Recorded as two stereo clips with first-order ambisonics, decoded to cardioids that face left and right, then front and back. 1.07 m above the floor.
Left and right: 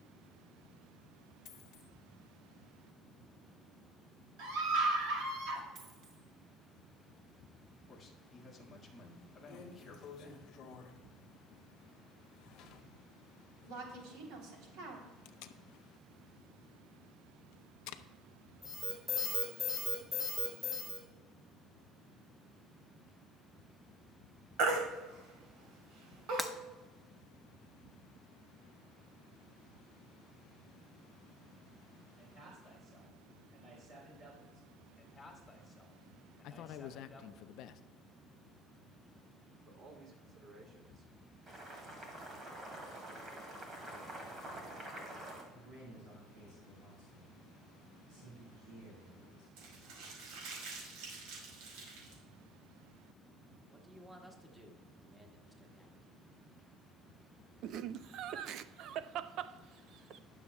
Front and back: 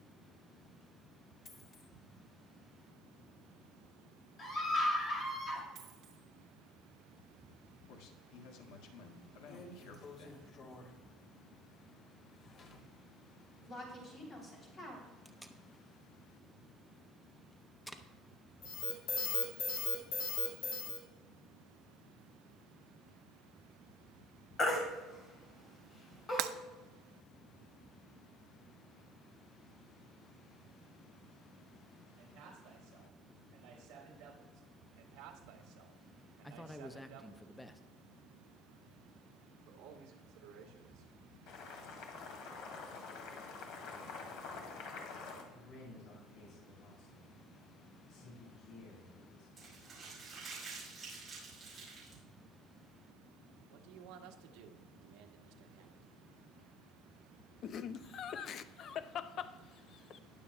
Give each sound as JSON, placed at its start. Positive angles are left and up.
{"t": 1.4, "sound": "a dropped coin", "azimuth_deg": 55, "distance_m": 1.3}
{"t": 4.4, "sound": "a scream", "azimuth_deg": -60, "distance_m": 2.5}
{"t": 5.8, "sound": "a dropped coin", "azimuth_deg": -130, "distance_m": 3.0}
{"t": 7.9, "sound": "a man speaking", "azimuth_deg": 15, "distance_m": 1.7}
{"t": 9.5, "sound": "a drawer", "azimuth_deg": 50, "distance_m": 1.4}
{"t": 13.6, "sound": "a woman speaking", "azimuth_deg": -65, "distance_m": 3.0}
{"t": 15.2, "sound": "tape being pulled", "azimuth_deg": 85, "distance_m": 0.6}
{"t": 18.6, "sound": "an alarm", "azimuth_deg": -5, "distance_m": 2.5}
{"t": 24.6, "sound": "a baby crying", "azimuth_deg": -60, "distance_m": 2.0}
{"t": 26.4, "sound": "breaking glass", "azimuth_deg": 180, "distance_m": 0.6}
{"t": 32.2, "sound": "a man speaking", "azimuth_deg": -135, "distance_m": 3.5}
{"t": 35.0, "sound": "a man speaking", "azimuth_deg": 175, "distance_m": 1.6}
{"t": 36.4, "sound": "a man speaking", "azimuth_deg": 80, "distance_m": 0.5}
{"t": 39.7, "sound": "a man speaking", "azimuth_deg": -150, "distance_m": 2.5}
{"t": 41.5, "sound": "boiling", "azimuth_deg": -25, "distance_m": 1.9}
{"t": 45.5, "sound": "a man speaking", "azimuth_deg": -35, "distance_m": 5.0}
{"t": 49.6, "sound": "crumpling", "azimuth_deg": -100, "distance_m": 5.0}
{"t": 53.7, "sound": "a man speaking", "azimuth_deg": -170, "distance_m": 1.5}
{"t": 57.6, "sound": "laughter", "azimuth_deg": -50, "distance_m": 0.5}